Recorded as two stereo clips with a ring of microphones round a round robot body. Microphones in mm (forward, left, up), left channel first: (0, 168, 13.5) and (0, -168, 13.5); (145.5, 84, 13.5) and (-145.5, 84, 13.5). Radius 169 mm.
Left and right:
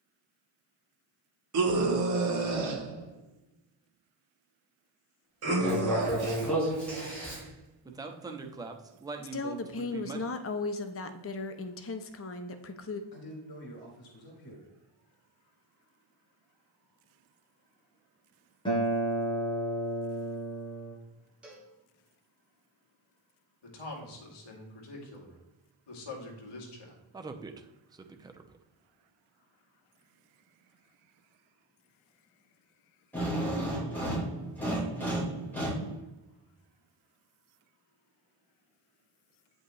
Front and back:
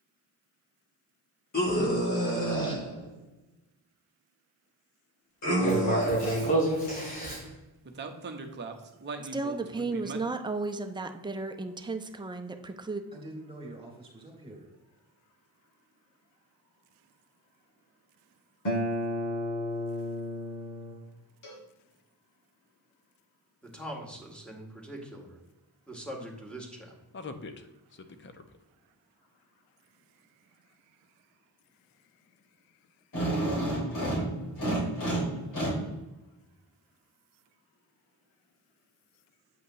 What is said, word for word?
Without thunderclaps, lightning Still, the bolts would pain be was much. not always of that bitter, intense kind that preclude. I didn't know your office was up here. The Thomases, in particular, the subject of this chapter. Not a bit, said the caterpillar.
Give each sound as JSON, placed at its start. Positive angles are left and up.
{"t": 1.5, "sound": "a scream", "azimuth_deg": -60, "distance_m": 1.9}
{"t": 5.6, "sound": "writing", "azimuth_deg": 5, "distance_m": 3.5}
{"t": 7.8, "sound": "a man speaking", "azimuth_deg": -160, "distance_m": 0.8}
{"t": 9.2, "sound": "a woman speaking", "azimuth_deg": 110, "distance_m": 0.7}
{"t": 13.1, "sound": "a man speaking", "azimuth_deg": 110, "distance_m": 2.5}
{"t": 18.6, "sound": "a guitar", "azimuth_deg": 15, "distance_m": 2.5}
{"t": 21.4, "sound": "a cowbell", "azimuth_deg": -5, "distance_m": 1.7}
{"t": 23.6, "sound": "a man speaking", "azimuth_deg": 85, "distance_m": 2.0}
{"t": 27.1, "sound": "a man speaking", "azimuth_deg": -20, "distance_m": 0.6}
{"t": 33.1, "sound": "a drill", "azimuth_deg": 5, "distance_m": 3.5}